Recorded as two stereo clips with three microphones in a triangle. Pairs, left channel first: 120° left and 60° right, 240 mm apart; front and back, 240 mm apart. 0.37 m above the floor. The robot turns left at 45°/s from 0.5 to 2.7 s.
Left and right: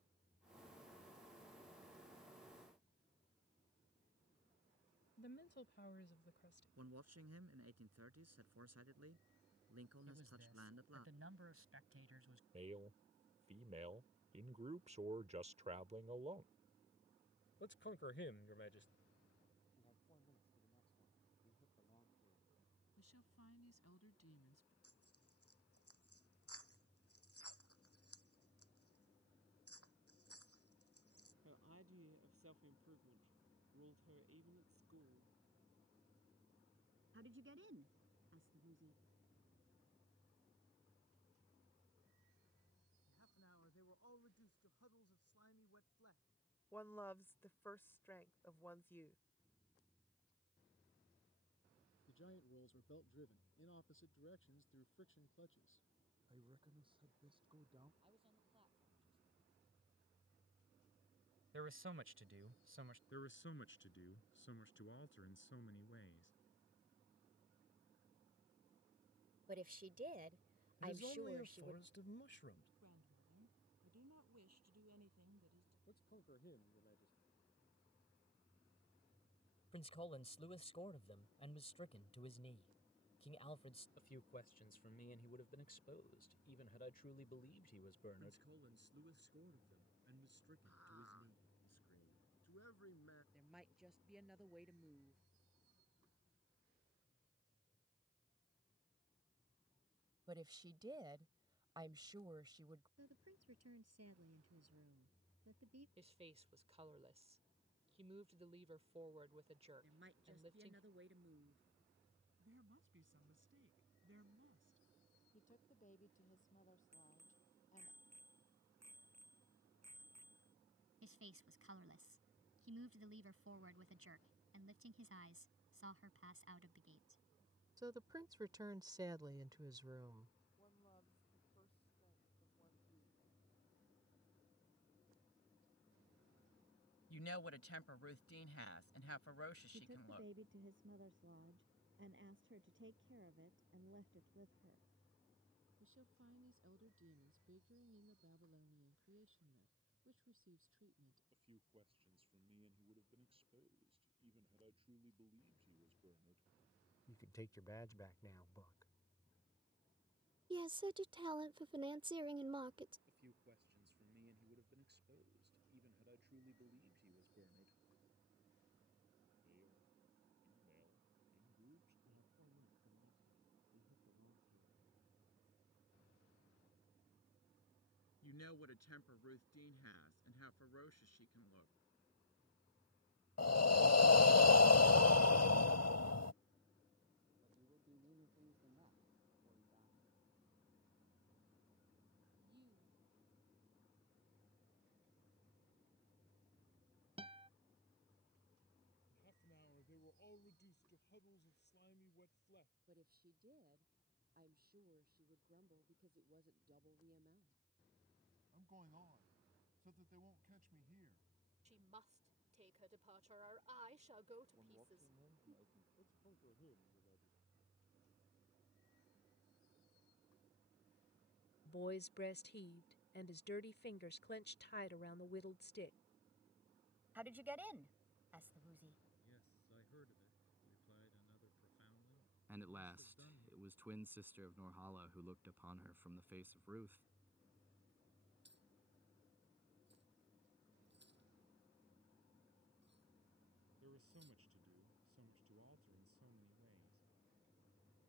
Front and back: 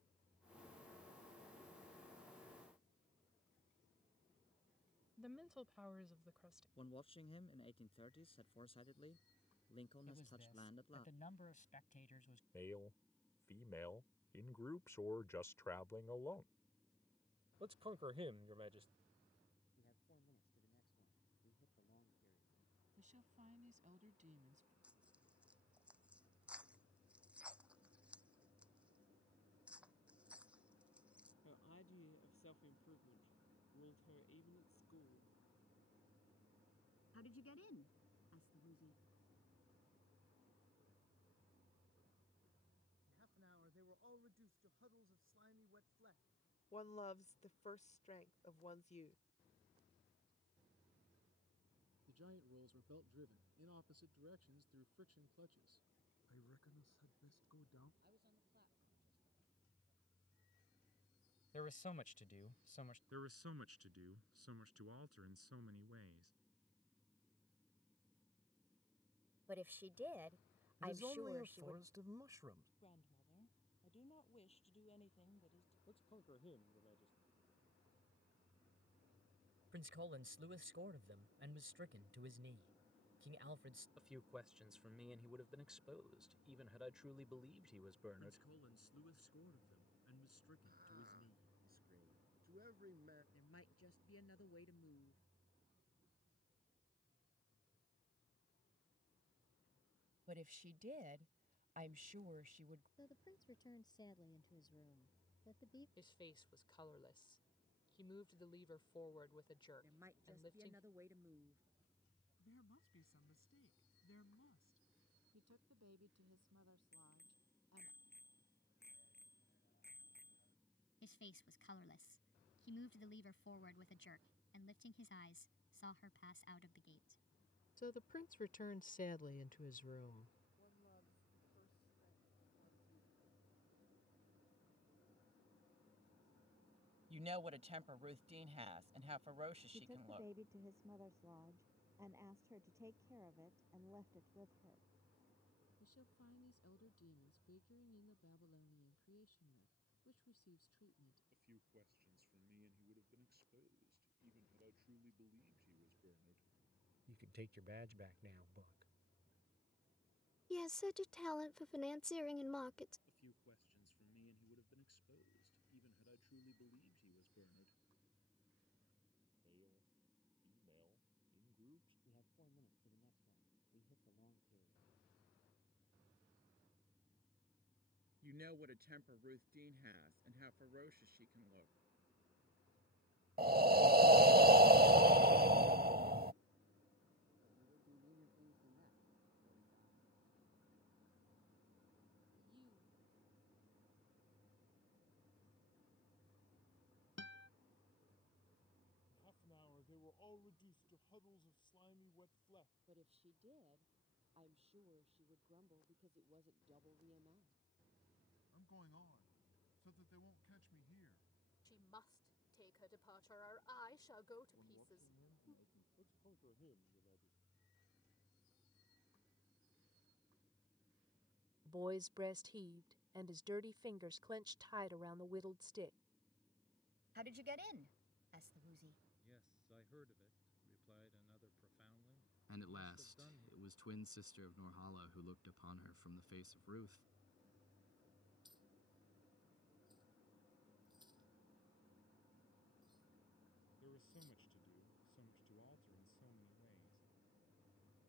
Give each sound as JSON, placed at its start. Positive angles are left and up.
{"t": 5.2, "sound": "a woman speaking", "azimuth_deg": 95}
{"t": 6.8, "sound": "a man speaking", "azimuth_deg": -70}
{"t": 10.1, "sound": "a man speaking", "azimuth_deg": -55}
{"t": 12.5, "sound": "a man speaking", "azimuth_deg": -65}
{"t": 17.6, "sound": "a man speaking", "azimuth_deg": 120}
{"t": 19.8, "sound": "a man speaking", "azimuth_deg": 50}
{"t": 23.0, "sound": "a woman speaking", "azimuth_deg": 120}
{"t": 24.8, "sound": "tearing paper", "azimuth_deg": 95}
{"t": 31.4, "sound": "a woman speaking", "azimuth_deg": -30}
{"t": 37.1, "sound": "a woman speaking", "azimuth_deg": -25}
{"t": 43.1, "sound": "a man speaking", "azimuth_deg": 140}
{"t": 46.7, "sound": "a woman speaking", "azimuth_deg": 45}
{"t": 52.1, "sound": "a man speaking", "azimuth_deg": 160}
{"t": 56.3, "sound": "a woman speaking", "azimuth_deg": 10}
{"t": 58.0, "sound": "a man speaking", "azimuth_deg": -130}
{"t": 61.5, "sound": "a man speaking", "azimuth_deg": -50}
{"t": 63.1, "sound": "a man speaking", "azimuth_deg": 160}
{"t": 69.5, "sound": "a woman speaking", "azimuth_deg": -100}
{"t": 70.8, "sound": "a man speaking", "azimuth_deg": 105}
{"t": 72.8, "sound": "a woman speaking", "azimuth_deg": -65}
{"t": 75.9, "sound": "a man speaking", "azimuth_deg": 70}
{"t": 79.7, "sound": "a man speaking", "azimuth_deg": 180}
{"t": 84.0, "sound": "a man speaking", "azimuth_deg": 95}
{"t": 88.2, "sound": "a man speaking", "azimuth_deg": -20}
{"t": 90.7, "sound": "a man speaking", "azimuth_deg": 125}
{"t": 93.3, "sound": "a woman speaking", "azimuth_deg": 30}
{"t": 100.3, "sound": "a woman speaking", "azimuth_deg": -130}
{"t": 103.0, "sound": "a woman speaking", "azimuth_deg": -75}
{"t": 106.0, "sound": "a woman speaking", "azimuth_deg": -45}
{"t": 109.8, "sound": "a woman speaking", "azimuth_deg": -100}
{"t": 112.4, "sound": "a woman speaking", "azimuth_deg": -30}
{"t": 115.3, "sound": "a woman speaking", "azimuth_deg": 180}
{"t": 116.9, "sound": "a bicycle bell", "azimuth_deg": -50}
{"t": 121.0, "sound": "a woman speaking", "azimuth_deg": -35}
{"t": 127.8, "sound": "a woman speaking", "azimuth_deg": 0}
{"t": 130.6, "sound": "a woman speaking", "azimuth_deg": 50}
{"t": 137.1, "sound": "a woman speaking", "azimuth_deg": 115}
{"t": 139.7, "sound": "a woman speaking", "azimuth_deg": -100}
{"t": 145.8, "sound": "a woman speaking", "azimuth_deg": -25}
{"t": 151.3, "sound": "a man speaking", "azimuth_deg": -130}
{"t": 157.1, "sound": "a man speaking", "azimuth_deg": -170}
{"t": 160.5, "sound": "a woman speaking", "azimuth_deg": -85}
{"t": 163.1, "sound": "a man speaking", "azimuth_deg": -10}
{"t": 169.4, "sound": "a man speaking", "azimuth_deg": -110}
{"t": 172.1, "sound": "a man speaking", "azimuth_deg": -55}
{"t": 178.2, "sound": "a woman speaking", "azimuth_deg": 125}
{"t": 183.4, "sound": "breathing", "azimuth_deg": 125}
{"t": 187.4, "sound": "a man speaking", "azimuth_deg": -125}
{"t": 192.4, "sound": "a woman speaking", "azimuth_deg": -110}
{"t": 197.2, "sound": "a guitar", "azimuth_deg": 10}
{"t": 199.1, "sound": "a man speaking", "azimuth_deg": 70}
{"t": 202.9, "sound": "a woman speaking", "azimuth_deg": -115}
{"t": 208.5, "sound": "a man speaking", "azimuth_deg": -10}
{"t": 211.7, "sound": "a woman speaking", "azimuth_deg": -55}
{"t": 214.6, "sound": "a man speaking", "azimuth_deg": 5}
{"t": 216.0, "sound": "a man speaking", "azimuth_deg": 60}
{"t": 221.7, "sound": "a woman speaking", "azimuth_deg": 115}
{"t": 227.2, "sound": "a woman speaking", "azimuth_deg": -140}
{"t": 229.2, "sound": "a man speaking", "azimuth_deg": 95}
{"t": 232.5, "sound": "a man speaking", "azimuth_deg": 20}
{"t": 238.4, "sound": "keys jangling", "azimuth_deg": -105}
{"t": 243.8, "sound": "a man speaking", "azimuth_deg": -35}